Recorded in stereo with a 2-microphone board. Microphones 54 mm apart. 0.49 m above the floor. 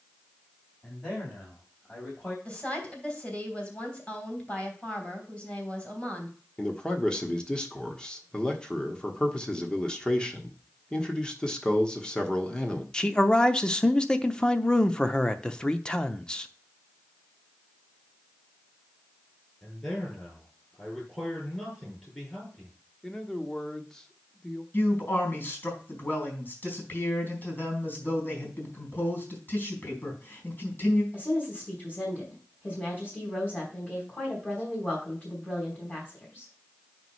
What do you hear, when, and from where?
0.8 s a man speaking: 20° left (ahead or behind), 4 m; by 2.4 s 15° left (ahead or behind), 3 m
2.5 s a woman speaking: 20° left (ahead or behind), 3 m
6.6 s a man speaking: 20° left (ahead or behind), 1.2 m
12.9 s a man speaking: 20° left (ahead or behind), 0.6 m
19.6 s a man speaking: centre (ahead or behind), 5 m
23.0 s a man speaking: 10° left (ahead or behind), 1.0 m
24.7 s a man speaking: 35° left (ahead or behind), 4 m
31.1 s a woman speaking: 30° left (ahead or behind), 5 m